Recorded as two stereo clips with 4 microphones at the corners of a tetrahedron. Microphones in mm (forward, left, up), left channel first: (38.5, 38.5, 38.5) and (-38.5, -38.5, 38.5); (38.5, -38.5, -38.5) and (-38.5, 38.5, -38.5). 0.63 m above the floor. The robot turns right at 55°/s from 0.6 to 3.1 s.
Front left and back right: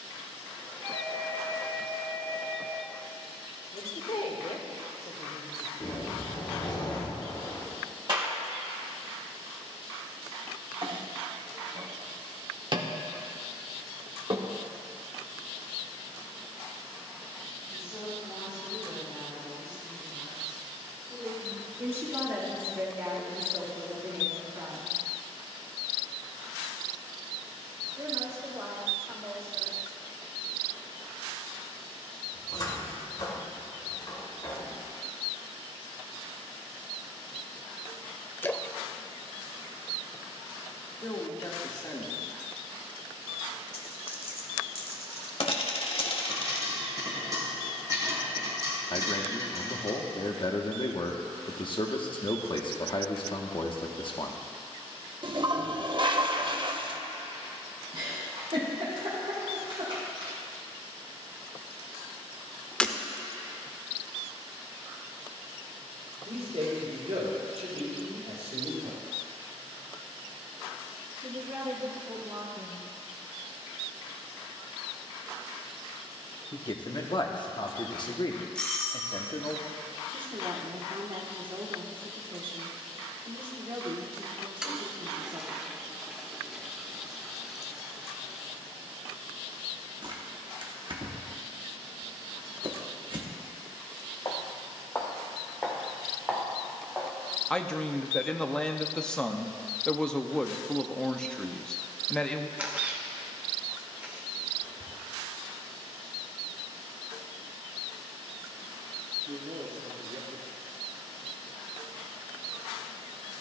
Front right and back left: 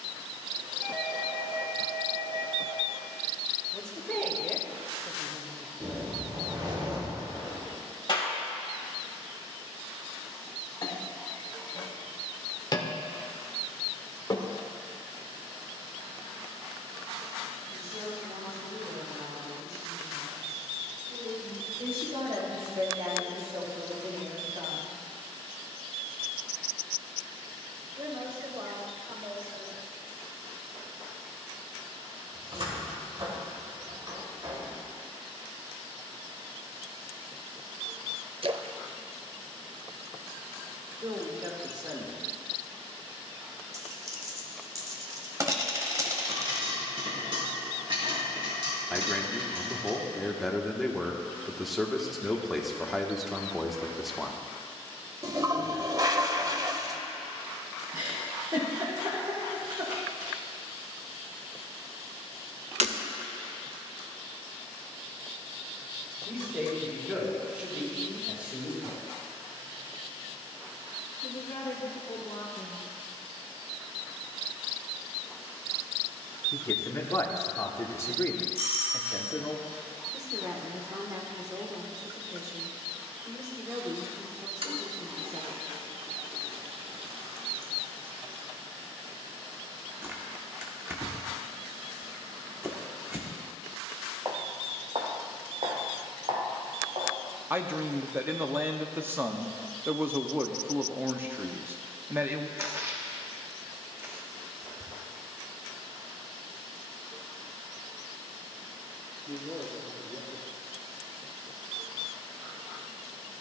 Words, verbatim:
Then she got up and spread down on the sofa with the name of God. You're most of wild, humble servant.因为我们家很善良。I grant you, on the whole, they are better than they were, but the service is no place for highly strung boys like this one. These steaks, to be sure, should be eaten as soon as possible. It is rather difficult walking. He gives them advice after disagreement. A sentinel. Mister Ratner found that his old uncle's occupation, and Mister Roby reports the teachings of several. I dreamed that in the land of the sun there was a wood full of orange trees, and that in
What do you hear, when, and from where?
0.8 s a doorbell: 35° left, 3 m; by 2.9 s 145° left, 3 m
3.7 s a woman speaking: 40° left, 2 m
5.8 s a whoosh: 90° left, 1.5 m
8.1 s a clap: 90° right, 2 m
10.8 s a clink: 95° right, 1.1 m
17.7 s a woman speaking: 135° left, 5 m
21.8 s a woman speaking: 160° left, 2.5 m
28.0 s a woman speaking: 170° left, 2.5 m
32.4 s a cupboard door: 95° left, 1.8 m
38.4 s a splash: 110° left, 0.5 m
41.0 s a man speaking: 90° left, 1.9 m
43.7 s a dropped coin: 75° left, 1.4 m
46.3 s a pop: 170° left, 4.5 m
48.9 s a man speaking: 45° left, 1.2 m
55.2 s a toilet flushing: 170° right, 0.6 m
57.9 s a giggle: 175° right, 4.5 m
62.8 s breaking glass: 125° left, 0.8 m
66.2 s a man speaking: 145° right, 4 m
71.2 s a woman speaking: 110° right, 2.5 m
76.5 s a man speaking: 10° left, 1.1 m
78.5 s a doorbell: 125° left, 2 m
80.1 s a woman speaking: 170° right, 1.3 m
84.6 s a toilet flushing: 140° left, 1.0 m
90.0 s tearing paper: 165° right, 1.2 m
94.2 s footsteps: 80° left, 1.0 m; by 97.1 s 140° left, 4 m
97.5 s a man speaking: 115° left, 0.6 m
102.6 s a splash: 165° left, 1.1 m
109.3 s a man speaking: 155° right, 1.3 m